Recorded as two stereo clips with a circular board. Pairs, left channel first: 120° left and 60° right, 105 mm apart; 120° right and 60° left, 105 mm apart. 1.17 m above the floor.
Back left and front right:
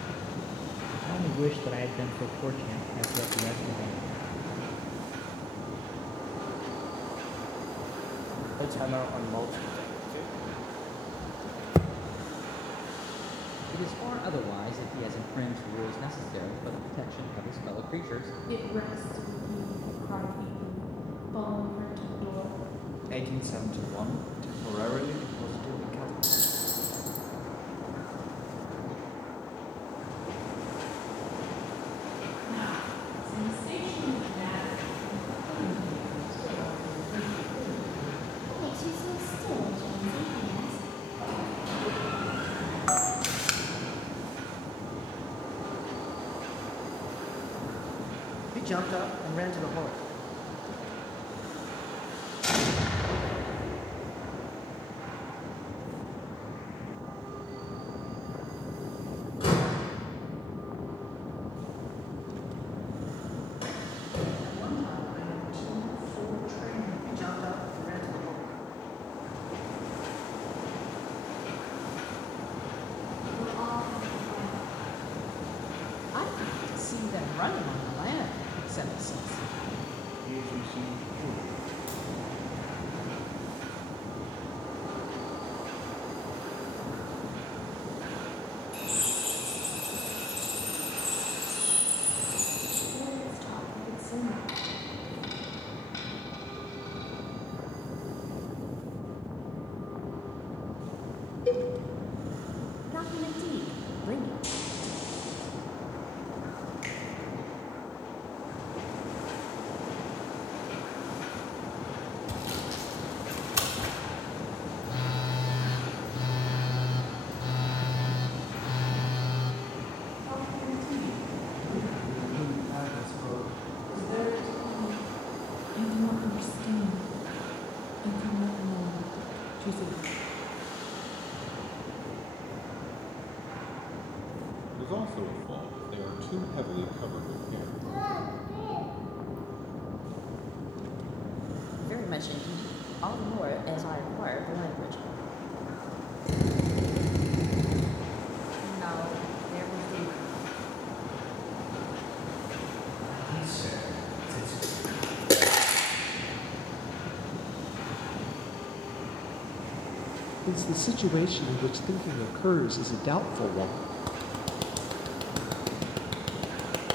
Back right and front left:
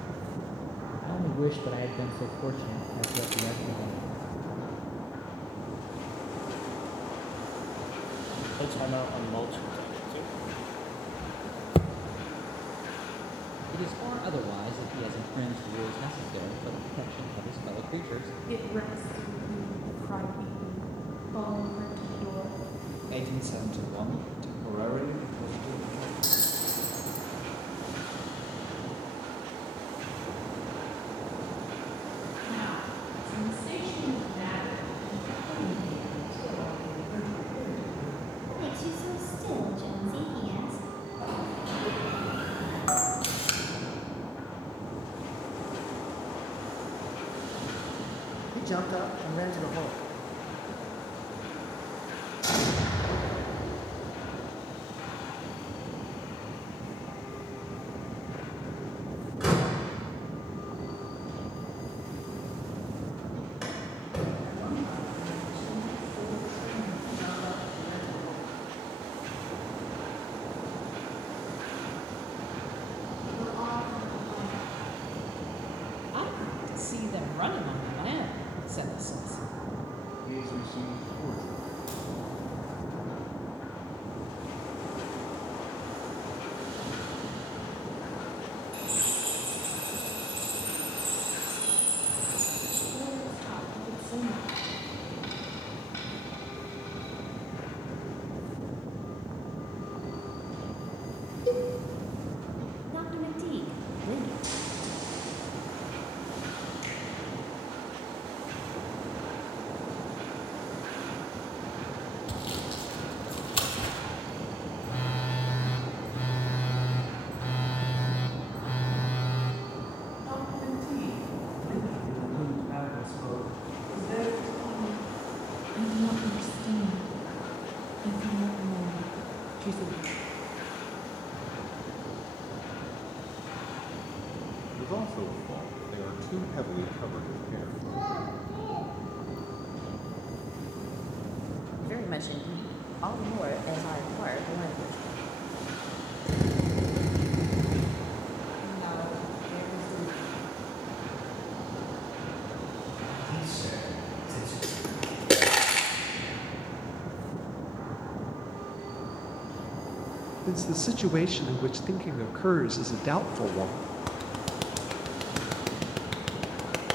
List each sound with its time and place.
1.0 s a man speaking: 165° right, 0.5 m
3.0 s a crack: 65° left, 0.6 m
8.6 s hammering: 115° right, 0.6 m
13.7 s a man speaking: 75° left, 0.5 m
18.5 s a woman speaking: 170° left, 1.3 m
23.1 s a man speaking: 45° left, 1.1 m
26.2 s a bell: 75° right, 1.2 m
32.4 s a woman speaking: 10° left, 5 m
35.2 s a woman speaking: 175° left, 4.5 m
38.5 s a woman speaking: 65° left, 2.5 m
41.2 s a sliding door: 30° left, 5.5 m
42.9 s a camera shutter: 145° right, 1.0 m
48.5 s a man speaking: 160° right, 1.0 m
52.4 s an explosion: 160° right, 0.9 m
59.4 s a door slam: 150° left, 4 m
64.4 s a woman speaking: 35° left, 4 m
67.0 s a man speaking: 145° right, 3 m
73.2 s a woman speaking: 10° left, 6.5 m
76.1 s a woman speaking: 70° left, 0.9 m
80.2 s a man speaking: 65° right, 1.0 m
81.9 s a crack: 10° left, 3.5 m
88.7 s a drill: 25° left, 1.6 m
92.9 s a woman speaking: 135° left, 1.0 m
94.5 s a dropped coin: 175° left, 1.3 m
101.5 s a cowbell: 165° right, 0.8 m
102.9 s a woman speaking: 55° left, 1.0 m
104.4 s frying: 105° left, 1.5 m
106.8 s a finger snap: 135° right, 2.5 m
112.3 s sawing: 115° right, 1.1 m
114.8 s a phone buzzing: 165° left, 0.9 m
120.2 s a woman speaking: 15° right, 4.5 m
124.6 s a woman speaking: 140° left, 1.1 m
130.0 s a finger snap: 45° left, 4.5 m
134.7 s a man speaking: 70° right, 1.0 m
137.8 s a child speaking: 135° right, 2.0 m
141.8 s a woman speaking: 175° left, 0.7 m
146.3 s a drill: 120° left, 1.3 m
148.6 s a woman speaking: 135° right, 1.2 m
153.1 s a man speaking: 5° left, 6 m
154.6 s a pop: 160° left, 1.1 m
160.5 s a man speaking: 155° left, 0.5 m
164.1 s a clap: 25° right, 0.6 m